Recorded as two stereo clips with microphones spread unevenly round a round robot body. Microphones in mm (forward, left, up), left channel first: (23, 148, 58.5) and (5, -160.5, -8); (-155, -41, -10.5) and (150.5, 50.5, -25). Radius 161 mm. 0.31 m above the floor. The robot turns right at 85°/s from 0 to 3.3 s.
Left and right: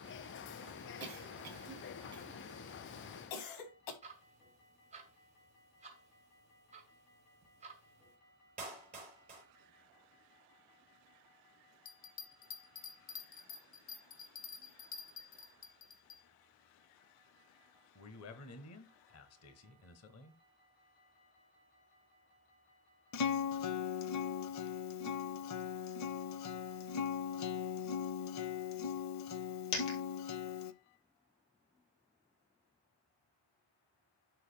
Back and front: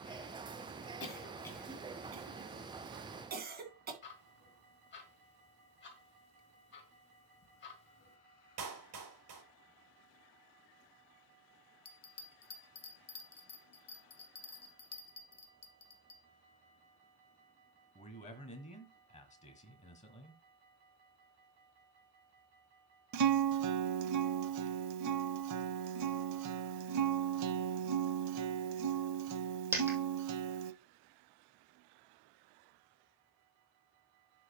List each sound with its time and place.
1.0 s a cough: 120° right, 3 m; by 3.9 s 75° left, 3 m
4.0 s ticking: 125° right, 1.8 m
8.6 s a clap: 25° right, 5 m
11.8 s a bell: 155° left, 0.9 m
17.9 s a man speaking: 130° left, 1.5 m
23.1 s a guitar: 50° left, 0.8 m
29.7 s a dropped coin: 100° left, 3.5 m